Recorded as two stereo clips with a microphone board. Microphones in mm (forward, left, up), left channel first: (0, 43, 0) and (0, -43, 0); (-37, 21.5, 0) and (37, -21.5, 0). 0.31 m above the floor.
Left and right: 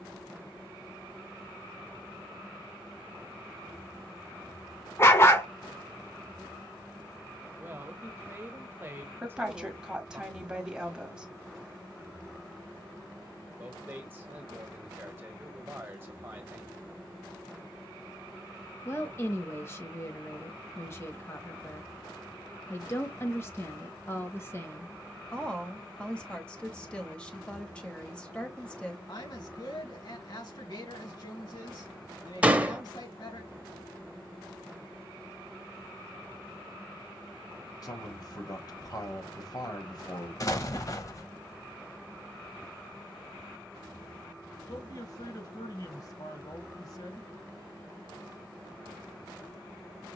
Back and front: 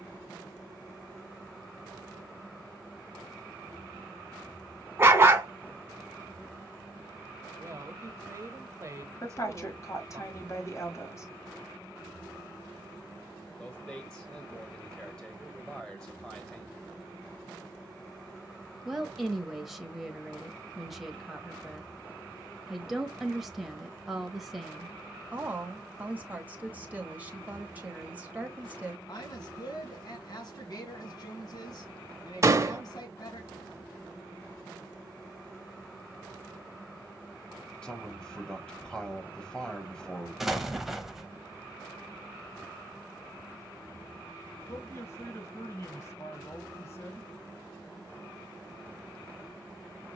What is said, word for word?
Kirkpatrick caught Tiny by the elbows. Both Bates and Morgan the caretaker were wired so finely. Well, anyway, she reiterated when she had caught her breath, I don't understand it, all the same. Oh, Holly's heart stood still as she thought of Cherry, stark and stiff. I'm as good an astrogator as Jones is. You make a long sight better. Someone forgot to pile up the fire before. Don't be afraid of hurting him, Miss Marvel, he said.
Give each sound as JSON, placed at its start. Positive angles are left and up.
{"t": 5.0, "sound": "a dog barking", "azimuth_deg": 30, "distance_m": 1.1}
{"t": 7.6, "sound": "a woman speaking", "azimuth_deg": -45, "distance_m": 1.1}
{"t": 9.2, "sound": "a woman speaking", "azimuth_deg": -170, "distance_m": 1.4}
{"t": 13.6, "sound": "a man speaking", "azimuth_deg": -140, "distance_m": 1.6}
{"t": 18.9, "sound": "a woman speaking", "azimuth_deg": 55, "distance_m": 1.1}
{"t": 25.3, "sound": "a woman speaking", "azimuth_deg": 25, "distance_m": 1.2}
{"t": 29.1, "sound": "a woman speaking", "azimuth_deg": 115, "distance_m": 2.0}
{"t": 32.4, "sound": "a door slam", "azimuth_deg": -30, "distance_m": 0.7}
{"t": 37.8, "sound": "a man speaking", "azimuth_deg": 70, "distance_m": 1.6}
{"t": 40.4, "sound": "an explosion", "azimuth_deg": 55, "distance_m": 0.7}
{"t": 44.7, "sound": "a man speaking", "azimuth_deg": 105, "distance_m": 1.6}